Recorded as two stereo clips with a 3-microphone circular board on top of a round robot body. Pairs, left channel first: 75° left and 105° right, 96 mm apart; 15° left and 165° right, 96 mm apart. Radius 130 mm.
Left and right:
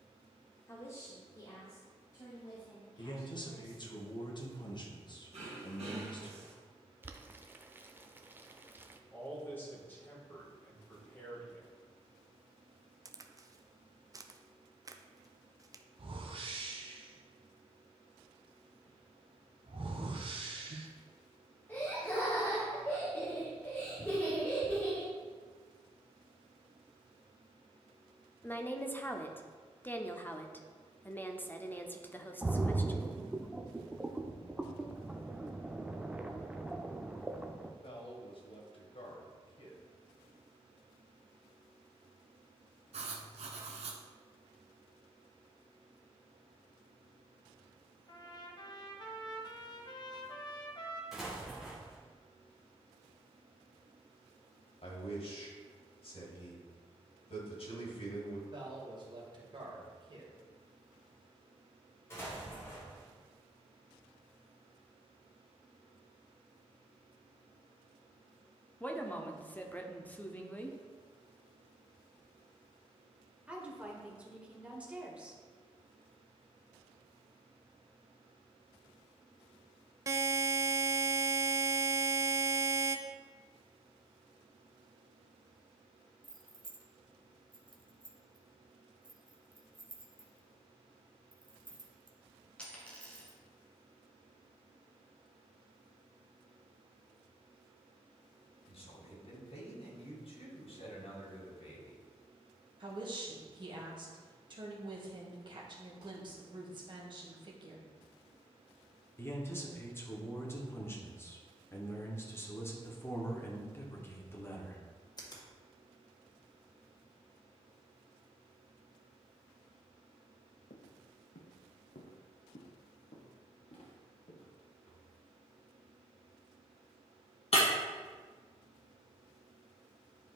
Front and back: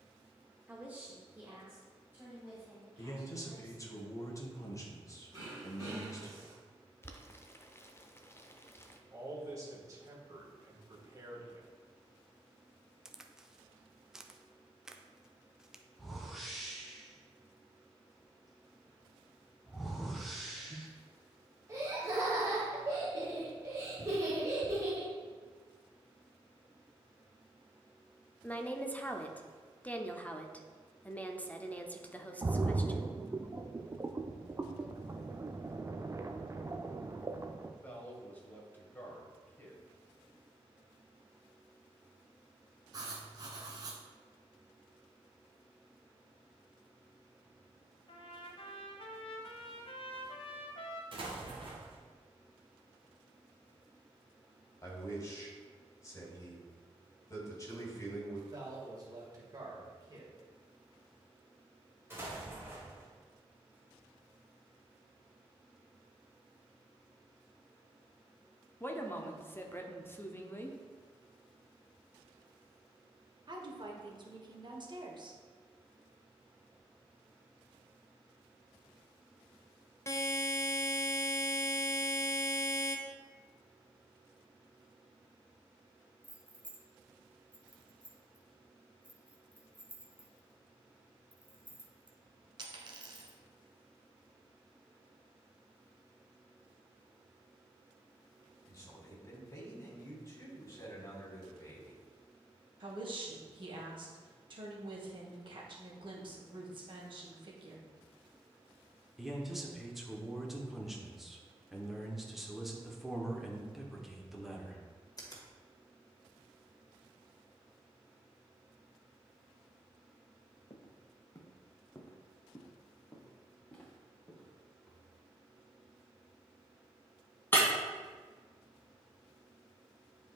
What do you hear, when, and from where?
0.7 s a woman speaking: 125° left, 1.0 m
3.0 s a man speaking: 60° left, 1.7 m
5.3 s throat clearing: 110° right, 2.5 m
7.0 s boiling: 40° right, 0.7 m
9.1 s a man speaking: 145° left, 2.5 m
13.1 s a crack: 85° right, 0.7 m
16.0 s a whoosh: 75° right, 1.1 m
21.7 s laughter: 145° left, 1.8 m
28.4 s a woman speaking: 55° left, 0.9 m
32.4 s a splash: 175° right, 0.7 m
37.8 s a man speaking: 85° left, 2 m
42.9 s writing: 110° right, 1.2 m
48.1 s a trumpet: 35° left, 1.3 m
51.1 s an explosion: 170° left, 1.8 m
54.8 s a man speaking: 70° left, 3 m
58.5 s a man speaking: 125° right, 2.5 m
62.1 s an explosion: 135° left, 3 m
68.8 s a man speaking: 30° left, 1.1 m
73.5 s a woman speaking: straight behind, 1.7 m
80.1 s a buzzer: 45° right, 0.6 m
86.2 s keys jangling: 90° right, 1.0 m
92.6 s a dropped coin: 155° left, 1.2 m
98.7 s a man speaking: 75° left, 3 m
102.8 s a woman speaking: 140° right, 2 m
109.2 s a man speaking: 110° left, 1.3 m
115.2 s a finger snap: 50° left, 2.0 m
120.7 s footsteps: 60° left, 0.7 m; by 125.0 s 95° left, 2.5 m
127.5 s breaking glass: 85° left, 2 m